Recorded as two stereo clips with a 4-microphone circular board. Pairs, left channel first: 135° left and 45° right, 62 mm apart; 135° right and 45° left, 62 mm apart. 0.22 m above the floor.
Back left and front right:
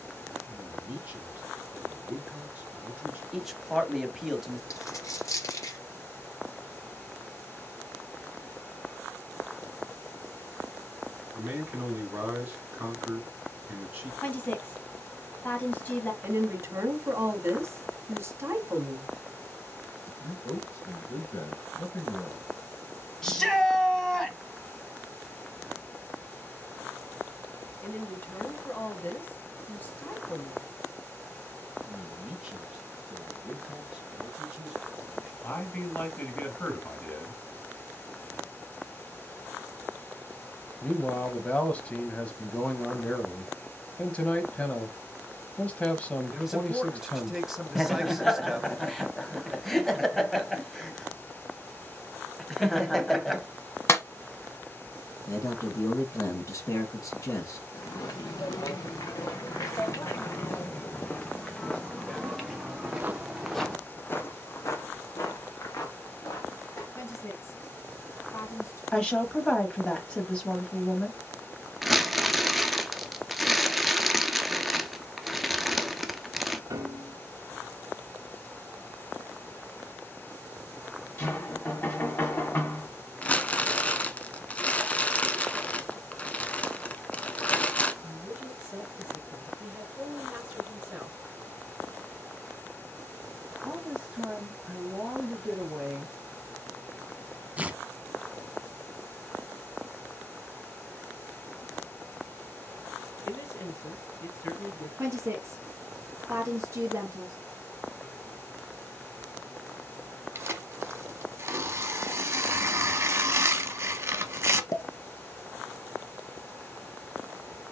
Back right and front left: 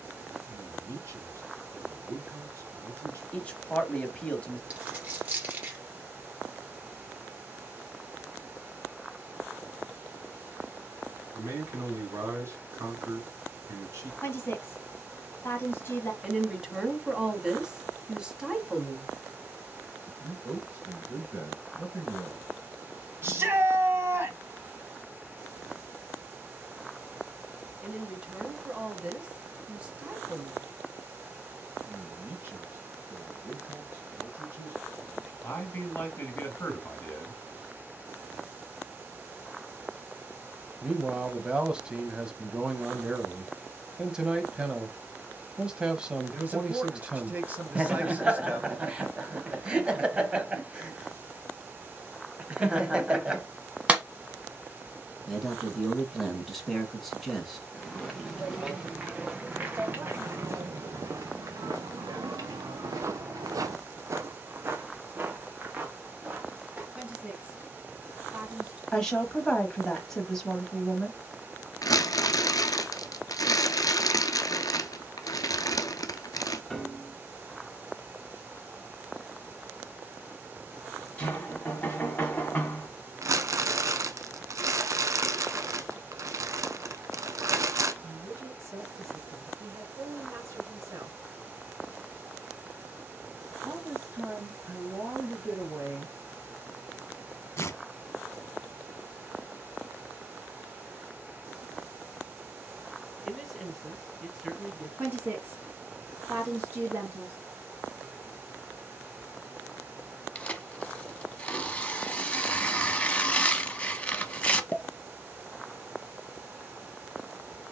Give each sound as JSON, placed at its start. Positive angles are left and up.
{"t": 0.5, "sound": "a man speaking", "azimuth_deg": 15, "distance_m": 2.5}
{"t": 3.3, "sound": "a man speaking", "azimuth_deg": -125, "distance_m": 1.0}
{"t": 4.7, "sound": "a dropped coin", "azimuth_deg": 110, "distance_m": 2.0}
{"t": 11.3, "sound": "a man speaking", "azimuth_deg": 15, "distance_m": 2.5}
{"t": 14.2, "sound": "a woman speaking", "azimuth_deg": -175, "distance_m": 2.0}
{"t": 16.2, "sound": "a woman speaking", "azimuth_deg": -25, "distance_m": 1.4}
{"t": 20.1, "sound": "a man speaking", "azimuth_deg": 100, "distance_m": 2.5}
{"t": 23.2, "sound": "a shout", "azimuth_deg": 60, "distance_m": 1.6}
{"t": 27.8, "sound": "a woman speaking", "azimuth_deg": 100, "distance_m": 1.2}
{"t": 31.8, "sound": "a man speaking", "azimuth_deg": 30, "distance_m": 2.0}
{"t": 35.4, "sound": "a man speaking", "azimuth_deg": 180, "distance_m": 2.5}
{"t": 40.8, "sound": "a man speaking", "azimuth_deg": 105, "distance_m": 1.0}
{"t": 46.3, "sound": "a man speaking", "azimuth_deg": 35, "distance_m": 1.2}
{"t": 47.8, "sound": "laughter", "azimuth_deg": 65, "distance_m": 1.0}
{"t": 53.9, "sound": "a clap", "azimuth_deg": 110, "distance_m": 1.4}
{"t": 55.3, "sound": "a man speaking", "azimuth_deg": 140, "distance_m": 1.9}
{"t": 57.7, "sound": "footsteps", "azimuth_deg": 135, "distance_m": 1.9}
{"t": 62.8, "sound": "footsteps", "azimuth_deg": -5, "distance_m": 0.6}
{"t": 67.0, "sound": "a woman speaking", "azimuth_deg": 115, "distance_m": 1.8}
{"t": 68.9, "sound": "a woman speaking", "azimuth_deg": 165, "distance_m": 1.0}
{"t": 71.8, "sound": "crumpling", "azimuth_deg": -135, "distance_m": 0.6}
{"t": 76.7, "sound": "a piano", "azimuth_deg": -50, "distance_m": 0.6}
{"t": 81.2, "sound": "knocking", "azimuth_deg": 170, "distance_m": 1.7}
{"t": 83.2, "sound": "crumpling", "azimuth_deg": 70, "distance_m": 0.7}
{"t": 88.0, "sound": "a woman speaking", "azimuth_deg": 20, "distance_m": 3.0}
{"t": 93.6, "sound": "a woman speaking", "azimuth_deg": 15, "distance_m": 1.4}
{"t": 97.6, "sound": "tearing paper", "azimuth_deg": -105, "distance_m": 0.7}
{"t": 103.2, "sound": "a man speaking", "azimuth_deg": 130, "distance_m": 1.7}
{"t": 105.0, "sound": "a woman speaking", "azimuth_deg": 0, "distance_m": 2.0}
{"t": 110.3, "sound": "tearing paper", "azimuth_deg": -75, "distance_m": 0.7}
{"t": 114.7, "sound": "a pop", "azimuth_deg": 165, "distance_m": 0.6}